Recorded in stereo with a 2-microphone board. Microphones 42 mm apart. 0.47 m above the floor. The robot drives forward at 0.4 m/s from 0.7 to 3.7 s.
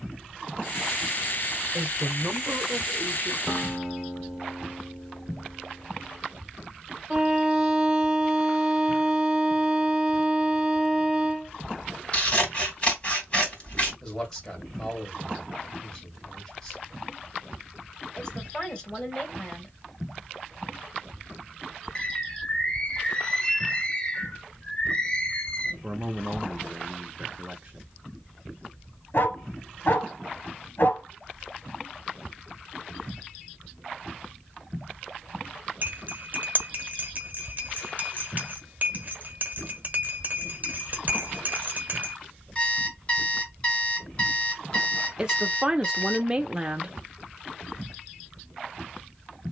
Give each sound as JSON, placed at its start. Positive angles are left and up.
{"t": 1.7, "sound": "a man speaking", "side_deg": -40, "distance_m": 1.0}
{"t": 3.5, "sound": "a guitar", "side_deg": -5, "distance_m": 1.5}
{"t": 7.1, "sound": "a violin", "side_deg": -15, "distance_m": 1.5}
{"t": 12.1, "sound": "scissors", "side_deg": 30, "distance_m": 2.5}
{"t": 14.0, "sound": "a man speaking", "side_deg": 15, "distance_m": 2.0}
{"t": 18.2, "sound": "a woman speaking", "side_deg": 20, "distance_m": 2.0}
{"t": 21.9, "sound": "a bird", "side_deg": 25, "distance_m": 0.8}
{"t": 25.8, "sound": "a man speaking", "side_deg": -25, "distance_m": 0.8}
{"t": 29.1, "sound": "a dog barking", "side_deg": 55, "distance_m": 1.8}
{"t": 35.8, "sound": "cutlery clinking", "side_deg": -45, "distance_m": 1.0}
{"t": 42.5, "sound": "an alarm clock", "side_deg": 25, "distance_m": 2.0}
{"t": 45.2, "sound": "a woman speaking", "side_deg": -20, "distance_m": 0.8}